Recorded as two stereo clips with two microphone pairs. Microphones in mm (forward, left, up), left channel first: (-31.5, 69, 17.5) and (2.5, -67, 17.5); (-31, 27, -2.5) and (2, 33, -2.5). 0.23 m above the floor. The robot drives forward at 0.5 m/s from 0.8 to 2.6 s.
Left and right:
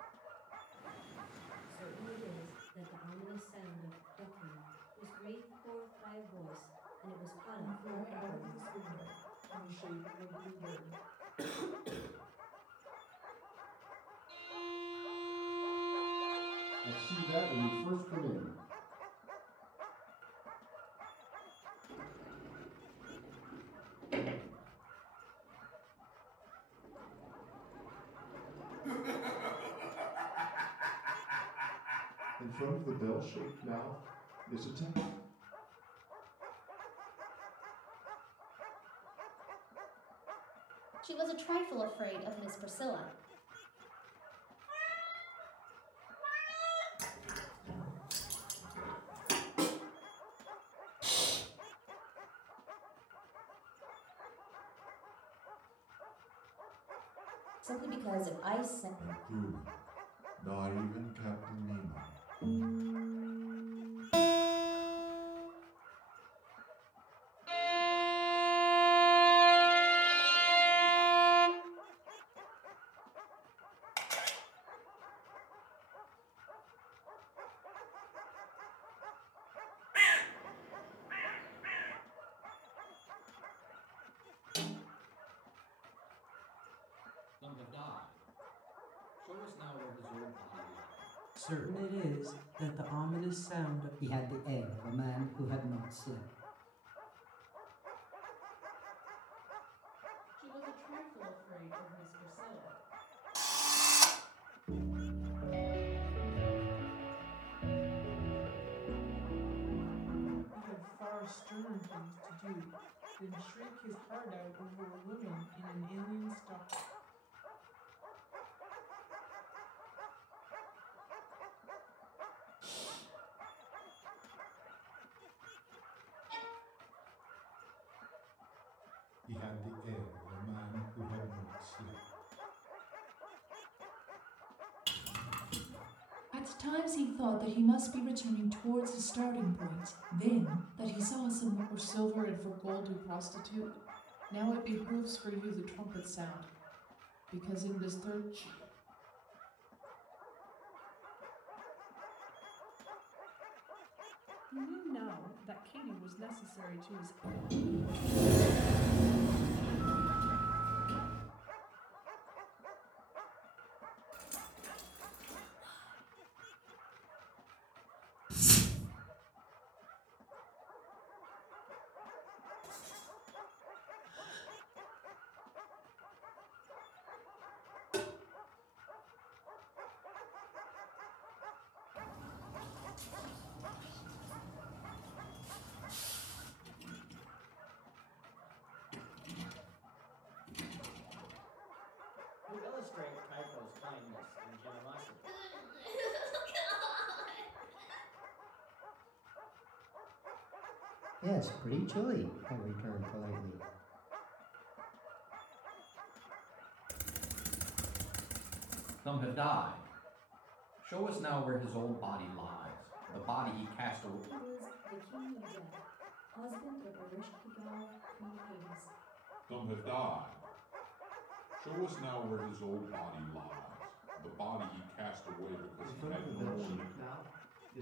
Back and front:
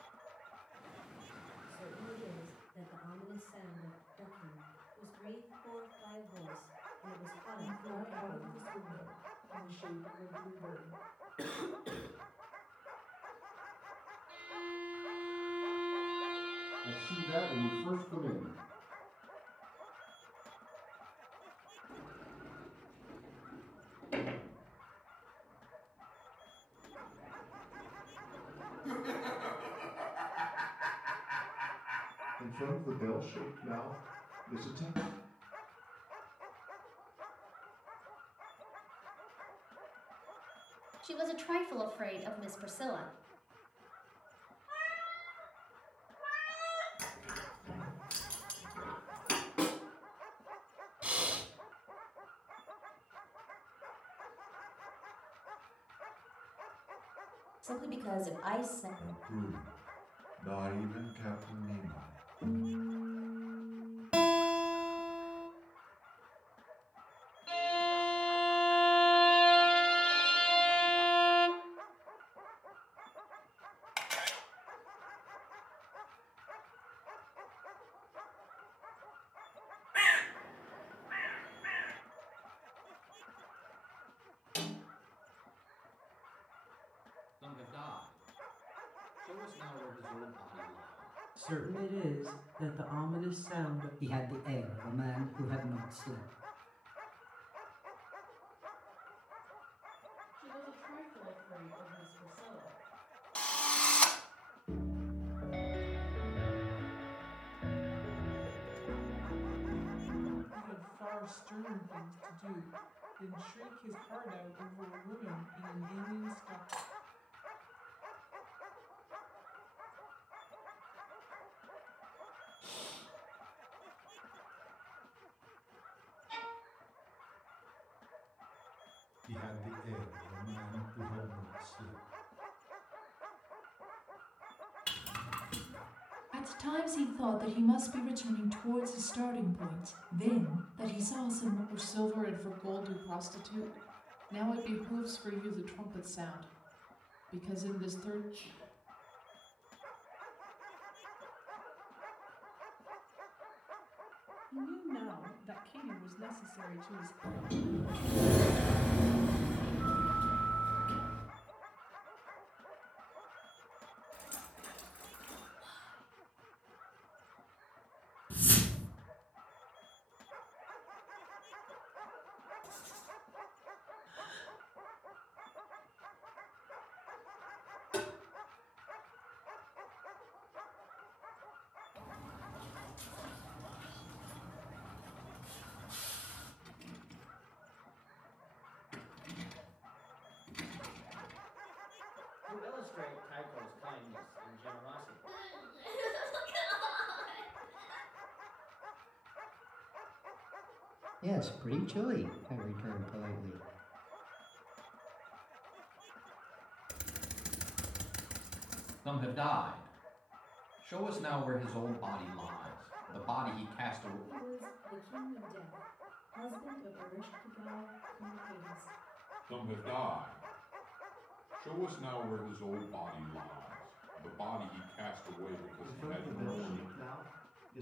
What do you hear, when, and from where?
1.7 s a woman speaking: 155° right, 3.5 m
7.5 s a woman speaking: 175° left, 2.5 m
11.4 s a cough: straight behind, 1.6 m
14.3 s a violin: 30° right, 0.7 m
16.8 s a man speaking: 125° right, 3 m
21.9 s a sliding door: 160° right, 3 m
28.8 s laughter: 170° left, 1.5 m
32.4 s a man speaking: 135° right, 3.5 m
35.0 s a snare drum: 55° right, 0.8 m
41.0 s a woman speaking: 100° left, 1.1 m
44.7 s a cat meowing: 120° right, 1.5 m
47.0 s crushing: 125° right, 3 m
49.6 s a snare drum: 145° right, 2 m
51.0 s breathing: 30° right, 0.8 m
57.6 s a woman speaking: 95° right, 1.2 m
59.0 s a man speaking: 130° right, 2 m
62.4 s a guitar: 160° right, 3.5 m
64.1 s a guitar: 30° left, 0.9 m
67.5 s a violin: straight behind, 0.6 m
74.0 s a camera shutter: 95° left, 0.8 m
79.9 s a bird: 175° right, 2.5 m
84.5 s a snare drum: 140° right, 2.5 m
87.4 s a man speaking: 110° left, 2 m
91.4 s a woman speaking: 15° left, 1.1 m
94.0 s a man speaking: 85° left, 1.4 m
100.4 s a woman speaking: 160° right, 4 m
103.3 s a drill: 135° right, 0.6 m
104.7 s a piano: 90° right, 0.5 m
110.5 s a woman speaking: 30° left, 1.1 m
116.7 s cutlery clinking: 100° left, 1.1 m
122.6 s breathing: 140° right, 3.5 m
126.3 s a violin: 140° left, 1.2 m
129.3 s a man speaking: 100° right, 1.3 m
134.9 s a rattle: 115° right, 1.3 m
136.3 s a woman speaking: 60° right, 1.4 m
141.7 s a woman speaking: 100° right, 1.1 m
148.3 s whispering: 135° right, 3 m
154.5 s a woman speaking: 165° right, 0.9 m
157.2 s a sliding door: 150° right, 4 m
164.1 s dripping: 160° right, 3.5 m
165.6 s whispering: 150° left, 1.0 m
168.3 s a whoosh: 170° right, 0.9 m
172.6 s writing: 160° right, 4 m
174.1 s a gasp: 165° left, 2.5 m
177.9 s tapping: 150° right, 3 m
181.9 s footsteps: 145° right, 1.1 m
186.6 s a rattle: 140° left, 1.1 m
192.5 s a man speaking: 145° right, 2.5 m
195.3 s crying: 165° right, 4 m
201.2 s a man speaking: 65° left, 1.1 m
206.9 s typing on a keyboard: 15° right, 0.7 m
209.1 s a man speaking: 160° left, 1.0 m
214.3 s a woman speaking: 150° right, 3 m
219.5 s a man speaking: 140° right, 3.5 m
225.8 s a man speaking: 120° right, 2.5 m